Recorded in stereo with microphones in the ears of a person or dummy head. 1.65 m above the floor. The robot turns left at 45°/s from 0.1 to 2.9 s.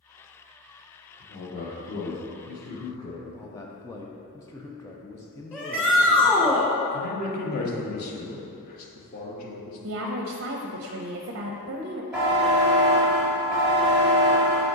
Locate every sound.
1.2 s a man speaking: 110° left, 1.0 m; by 3.1 s 35° left, 1.0 m
3.2 s a man speaking: 15° left (ahead or behind), 0.5 m
5.5 s a shout: 5° left (ahead or behind), 1.7 m
6.9 s a man speaking: 40° left (ahead or behind), 1.1 m
9.8 s a woman speaking: 55° right (ahead or behind), 0.5 m
12.1 s a buzzer: 5° right (ahead or behind), 1.7 m